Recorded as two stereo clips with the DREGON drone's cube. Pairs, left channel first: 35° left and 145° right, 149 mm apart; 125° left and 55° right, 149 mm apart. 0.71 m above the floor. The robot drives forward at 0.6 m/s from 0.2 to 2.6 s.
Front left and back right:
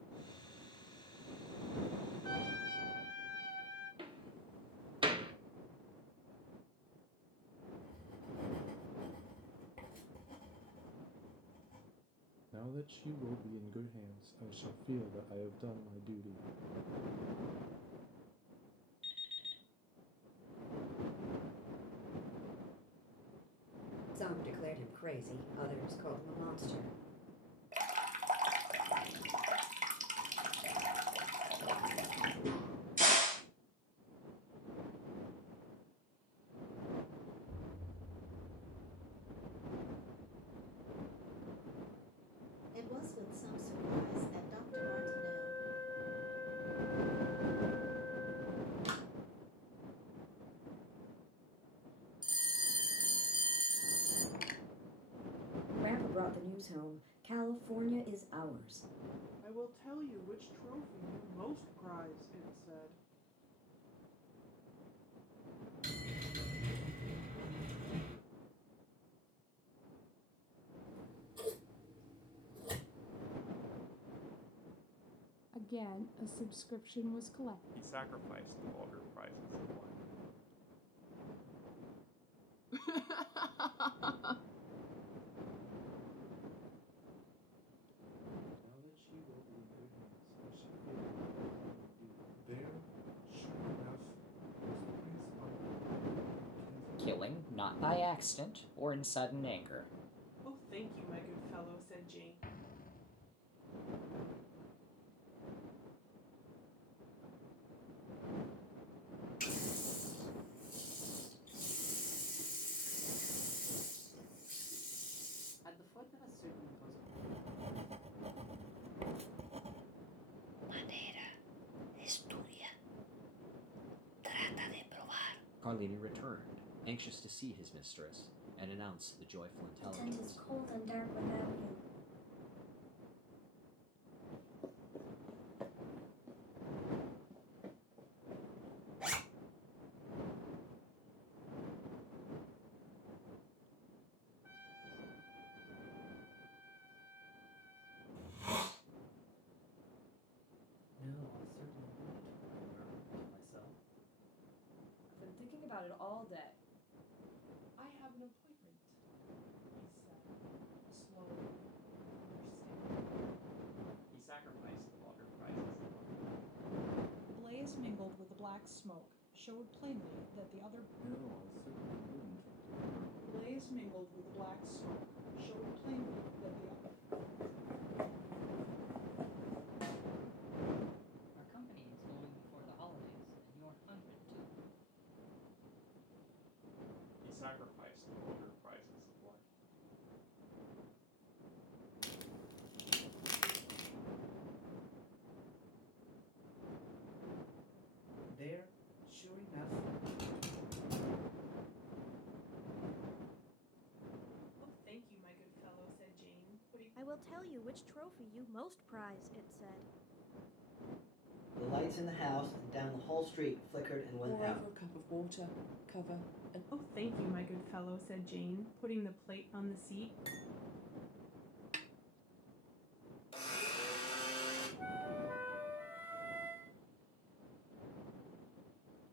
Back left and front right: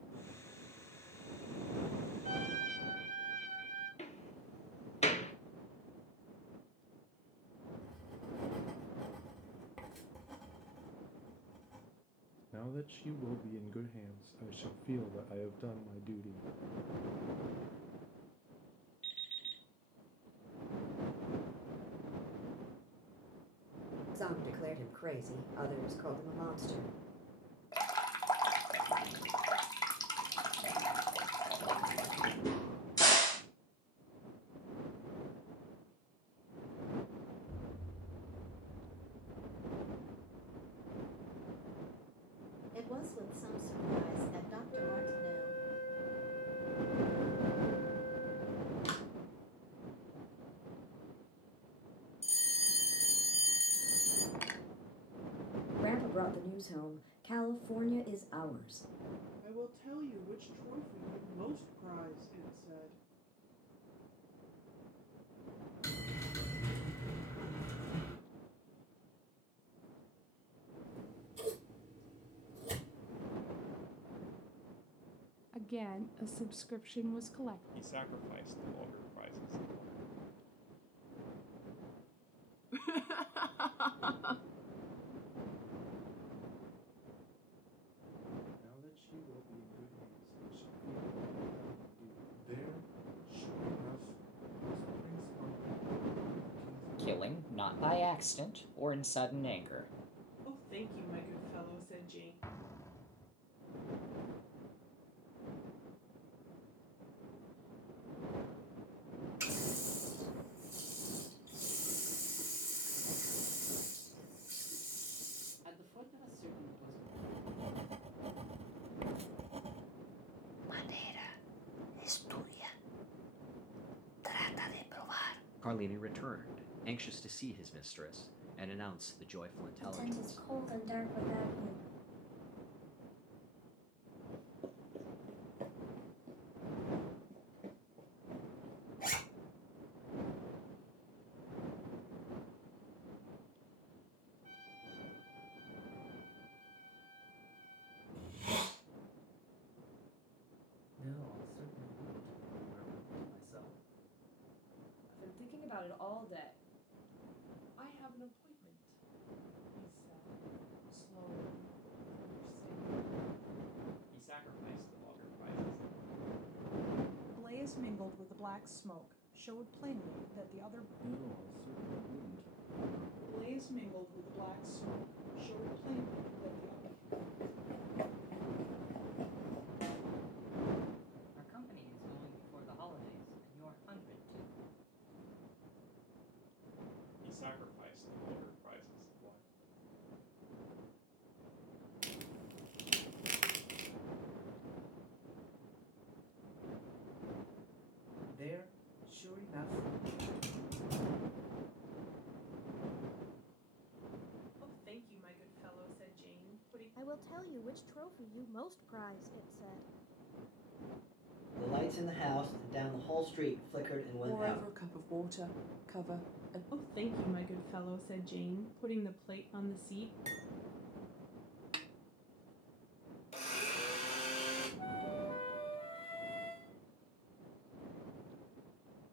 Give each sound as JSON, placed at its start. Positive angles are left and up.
{"t": 2.2, "sound": "a trumpet", "azimuth_deg": -25, "distance_m": 2.5}
{"t": 4.0, "sound": "a door slam", "azimuth_deg": 160, "distance_m": 1.1}
{"t": 7.8, "sound": "writing", "azimuth_deg": 35, "distance_m": 2.0}
{"t": 12.5, "sound": "a man speaking", "azimuth_deg": -165, "distance_m": 0.6}
{"t": 19.0, "sound": "an alarm clock", "azimuth_deg": 85, "distance_m": 4.5}
{"t": 24.1, "sound": "a woman speaking", "azimuth_deg": 10, "distance_m": 2.5}
{"t": 27.7, "sound": "dripping", "azimuth_deg": -175, "distance_m": 1.1}
{"t": 32.4, "sound": "a crack", "azimuth_deg": -170, "distance_m": 3.0}
{"t": 37.5, "sound": "an explosion", "azimuth_deg": 140, "distance_m": 2.0}
{"t": 42.7, "sound": "a woman speaking", "azimuth_deg": -135, "distance_m": 2.5}
{"t": 44.7, "sound": "a flute", "azimuth_deg": 115, "distance_m": 0.9}
{"t": 48.9, "sound": "a clap", "azimuth_deg": 170, "distance_m": 1.4}
{"t": 52.2, "sound": "a bell", "azimuth_deg": 160, "distance_m": 0.9}
{"t": 54.4, "sound": "cutlery clinking", "azimuth_deg": 50, "distance_m": 0.6}
{"t": 55.8, "sound": "a woman speaking", "azimuth_deg": 175, "distance_m": 1.8}
{"t": 59.4, "sound": "a woman speaking", "azimuth_deg": -45, "distance_m": 1.2}
{"t": 65.8, "sound": "a bell", "azimuth_deg": -165, "distance_m": 4.5}
{"t": 70.8, "sound": "scissors", "azimuth_deg": -90, "distance_m": 3.0}
{"t": 75.5, "sound": "a woman speaking", "azimuth_deg": 40, "distance_m": 0.5}
{"t": 77.8, "sound": "a man speaking", "azimuth_deg": 110, "distance_m": 0.7}
{"t": 82.7, "sound": "laughter", "azimuth_deg": 65, "distance_m": 0.5}
{"t": 88.6, "sound": "a man speaking", "azimuth_deg": -145, "distance_m": 1.4}
{"t": 92.3, "sound": "a man speaking", "azimuth_deg": -110, "distance_m": 3.0}
{"t": 97.0, "sound": "a man speaking", "azimuth_deg": 85, "distance_m": 1.0}
{"t": 100.5, "sound": "a woman speaking", "azimuth_deg": 95, "distance_m": 2.5}
{"t": 102.4, "sound": "an explosion", "azimuth_deg": 55, "distance_m": 0.5}
{"t": 109.4, "sound": "a running tap", "azimuth_deg": 20, "distance_m": 4.5}
{"t": 115.6, "sound": "a man speaking", "azimuth_deg": -30, "distance_m": 2.5}
{"t": 117.1, "sound": "writing", "azimuth_deg": -100, "distance_m": 0.5}
{"t": 120.7, "sound": "whispering", "azimuth_deg": -165, "distance_m": 0.9}
{"t": 125.6, "sound": "a man speaking", "azimuth_deg": -155, "distance_m": 0.6}
{"t": 129.8, "sound": "a woman speaking", "azimuth_deg": 10, "distance_m": 4.0}
{"t": 134.3, "sound": "footsteps", "azimuth_deg": -5, "distance_m": 1.1}
{"t": 139.0, "sound": "a zipper", "azimuth_deg": 130, "distance_m": 1.9}
{"t": 144.4, "sound": "a trumpet", "azimuth_deg": -75, "distance_m": 1.5}
{"t": 148.2, "sound": "a hiss", "azimuth_deg": -75, "distance_m": 3.0}
{"t": 151.0, "sound": "a man speaking", "azimuth_deg": 15, "distance_m": 4.0}
{"t": 155.1, "sound": "a woman speaking", "azimuth_deg": 80, "distance_m": 1.5}
{"t": 157.8, "sound": "a woman speaking", "azimuth_deg": 175, "distance_m": 3.0}
{"t": 164.1, "sound": "a man speaking", "azimuth_deg": 100, "distance_m": 1.8}
{"t": 167.3, "sound": "a woman speaking", "azimuth_deg": -120, "distance_m": 1.3}
{"t": 171.0, "sound": "a man speaking", "azimuth_deg": -30, "distance_m": 1.4}
{"t": 173.2, "sound": "a woman speaking", "azimuth_deg": 85, "distance_m": 3.0}
{"t": 176.8, "sound": "footsteps", "azimuth_deg": 140, "distance_m": 3.0}
{"t": 179.8, "sound": "a snare drum", "azimuth_deg": 90, "distance_m": 2.5}
{"t": 181.4, "sound": "a man speaking", "azimuth_deg": 50, "distance_m": 2.0}
{"t": 187.2, "sound": "a man speaking", "azimuth_deg": -90, "distance_m": 3.0}
{"t": 192.0, "sound": "a crack", "azimuth_deg": -30, "distance_m": 0.9}
{"t": 198.3, "sound": "a man speaking", "azimuth_deg": 20, "distance_m": 3.0}
{"t": 200.1, "sound": "a zipper", "azimuth_deg": -95, "distance_m": 4.5}
{"t": 204.6, "sound": "a woman speaking", "azimuth_deg": 20, "distance_m": 4.5}
{"t": 207.0, "sound": "a woman speaking", "azimuth_deg": 125, "distance_m": 0.5}
{"t": 211.6, "sound": "a man speaking", "azimuth_deg": 80, "distance_m": 4.0}
{"t": 214.2, "sound": "a woman speaking", "azimuth_deg": 10, "distance_m": 1.3}
{"t": 216.7, "sound": "a woman speaking", "azimuth_deg": 95, "distance_m": 0.9}
{"t": 220.3, "sound": "cutlery clinking", "azimuth_deg": -15, "distance_m": 1.2}
{"t": 221.7, "sound": "a snare drum", "azimuth_deg": -110, "distance_m": 0.7}
{"t": 223.3, "sound": "a blender", "azimuth_deg": 85, "distance_m": 5.0}
{"t": 224.8, "sound": "a flute", "azimuth_deg": 145, "distance_m": 1.1}